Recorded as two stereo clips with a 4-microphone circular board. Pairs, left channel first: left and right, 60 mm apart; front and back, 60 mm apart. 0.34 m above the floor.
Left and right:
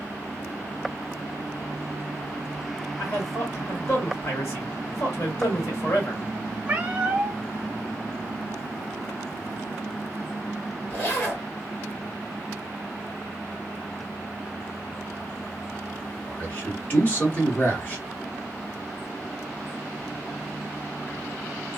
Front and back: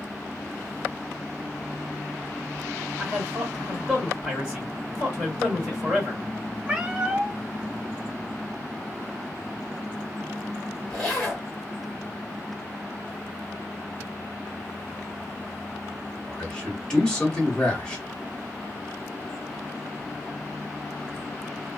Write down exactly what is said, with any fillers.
I had thought to have done with piracy. I thought to have done with it forever. I should do something rash.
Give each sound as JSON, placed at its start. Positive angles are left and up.
{"t": 3.0, "sound": "a man speaking", "azimuth_deg": 110, "distance_m": 1.7}
{"t": 6.7, "sound": "a cat meowing", "azimuth_deg": -125, "distance_m": 0.6}
{"t": 10.9, "sound": "a zipper", "azimuth_deg": 80, "distance_m": 1.6}
{"t": 16.3, "sound": "a man speaking", "azimuth_deg": 65, "distance_m": 1.3}